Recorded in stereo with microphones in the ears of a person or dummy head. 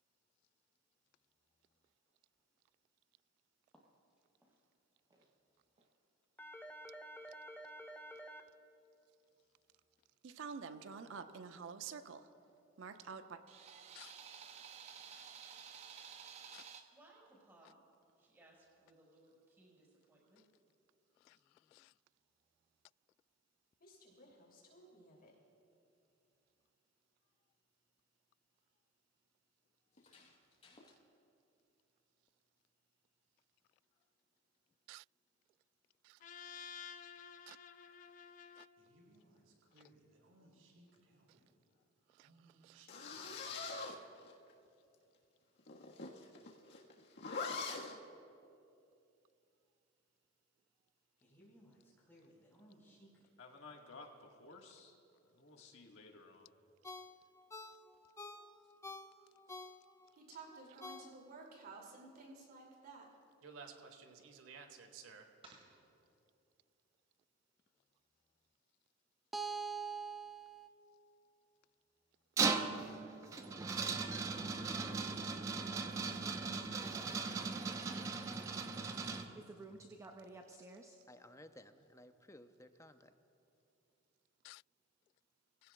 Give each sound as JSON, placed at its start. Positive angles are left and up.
{"t": 3.7, "sound": "footsteps", "side_deg": 0, "distance_m": 2.0}
{"t": 6.4, "sound": "a phone ringing", "side_deg": 10, "distance_m": 0.6}
{"t": 10.2, "sound": "a woman speaking", "side_deg": -75, "distance_m": 0.9}
{"t": 13.5, "sound": "sawing", "side_deg": -35, "distance_m": 0.5}
{"t": 16.9, "sound": "a woman speaking", "side_deg": -15, "distance_m": 5.0}
{"t": 23.8, "sound": "a woman speaking", "side_deg": 60, "distance_m": 2.5}
{"t": 29.9, "sound": "footsteps", "side_deg": 45, "distance_m": 3.0}
{"t": 36.2, "sound": "a trumpet", "side_deg": 40, "distance_m": 0.5}
{"t": 38.8, "sound": "a man speaking", "side_deg": -80, "distance_m": 3.5}
{"t": 42.9, "sound": "a zipper", "side_deg": 65, "distance_m": 1.4}
{"t": 51.2, "sound": "a man speaking", "side_deg": 15, "distance_m": 4.5}
{"t": 53.4, "sound": "a man speaking", "side_deg": 85, "distance_m": 1.5}
{"t": 56.8, "sound": "a ringtone", "side_deg": 20, "distance_m": 0.6}
{"t": 60.2, "sound": "a woman speaking", "side_deg": -55, "distance_m": 2.5}
{"t": 63.4, "sound": "a man speaking", "side_deg": -80, "distance_m": 1.9}
{"t": 65.4, "sound": "snoring", "side_deg": -30, "distance_m": 2.0}
{"t": 69.3, "sound": "a guitar", "side_deg": -5, "distance_m": 0.5}
{"t": 72.4, "sound": "a rattle", "side_deg": -20, "distance_m": 0.8}
{"t": 79.3, "sound": "a woman speaking", "side_deg": -15, "distance_m": 0.6}
{"t": 81.1, "sound": "a man speaking", "side_deg": 15, "distance_m": 0.6}